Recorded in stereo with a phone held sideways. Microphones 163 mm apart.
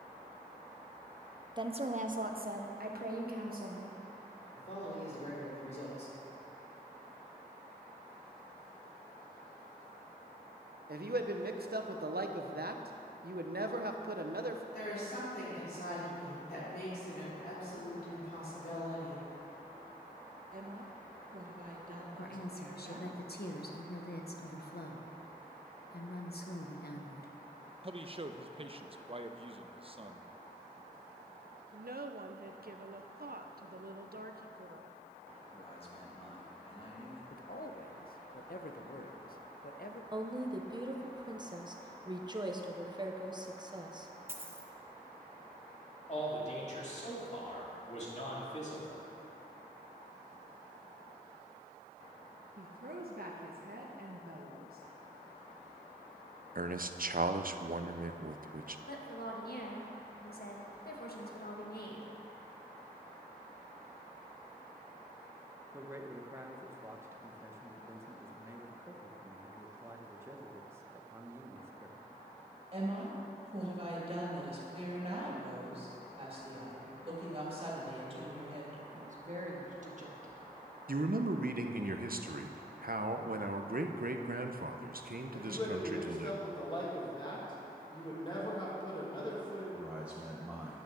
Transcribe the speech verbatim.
Then Sir Lancelot said, I pray you counsel. Following is the record of the results. If you had been mixed up with the like of that, you would never have put another... There is something inside me that makes it an absolute impossibility. Emma, what have I done? For answer, she let the tears on her lids overflow and run slowly downward. Hubby showed his patience by abusing his son. No one had given a thought to the little darky girl. Wise man, Mom, and I mean it always, whatever the words, whatever. Only the beautiful princess rejoiced over Fergo's success. All the danger so far was non-physical. He throws back his head and bellows. Ernest challenged wonderment with which. But for Laudonnière, he said, their fortunes will all be made. So greatly the practice of Fox confession that Vincent was the name of the perfect man to apply to the Jesuits upon union spirit. Emma, what have I done that is clear now, Rose? Asked the other, looking up suddenly into her head. It's very dejected. You remember reading in your history how, when our great-great-grandfathers came to this country to live, with the like of that, you would never have put another foot in Rise meant mine.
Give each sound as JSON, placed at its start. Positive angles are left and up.
{"t": 1.6, "sound": "a woman speaking", "side_deg": -25, "distance_m": 0.7}
{"t": 4.5, "sound": "a man speaking", "side_deg": 45, "distance_m": 3.5}
{"t": 10.9, "sound": "a man speaking", "side_deg": -75, "distance_m": 0.8}
{"t": 14.7, "sound": "a woman speaking", "side_deg": 70, "distance_m": 3.5}
{"t": 20.5, "sound": "a woman speaking", "side_deg": -60, "distance_m": 1.6}
{"t": 22.2, "sound": "a woman speaking", "side_deg": 75, "distance_m": 1.1}
{"t": 27.8, "sound": "a man speaking", "side_deg": -35, "distance_m": 0.6}
{"t": 31.7, "sound": "a woman speaking", "side_deg": -70, "distance_m": 0.7}
{"t": 35.5, "sound": "a man speaking", "side_deg": 35, "distance_m": 1.8}
{"t": 37.3, "sound": "a man speaking", "side_deg": 65, "distance_m": 0.7}
{"t": 40.1, "sound": "a woman speaking", "side_deg": -25, "distance_m": 0.9}
{"t": 44.3, "sound": "a dropped coin", "side_deg": -15, "distance_m": 0.7}
{"t": 46.1, "sound": "a man speaking", "side_deg": 45, "distance_m": 2.5}
{"t": 52.6, "sound": "a woman speaking", "side_deg": -70, "distance_m": 0.9}
{"t": 56.5, "sound": "a man speaking", "side_deg": -60, "distance_m": 0.5}
{"t": 58.9, "sound": "a woman speaking", "side_deg": 70, "distance_m": 1.6}
{"t": 65.7, "sound": "a man speaking", "side_deg": -15, "distance_m": 0.9}
{"t": 72.7, "sound": "a woman speaking", "side_deg": -35, "distance_m": 2.5}
{"t": 78.9, "sound": "a woman speaking", "side_deg": -50, "distance_m": 1.3}
{"t": 80.9, "sound": "a man speaking", "side_deg": -65, "distance_m": 0.7}
{"t": 85.3, "sound": "a man speaking", "side_deg": 30, "distance_m": 2.5}
{"t": 89.7, "sound": "a man speaking", "side_deg": -10, "distance_m": 0.9}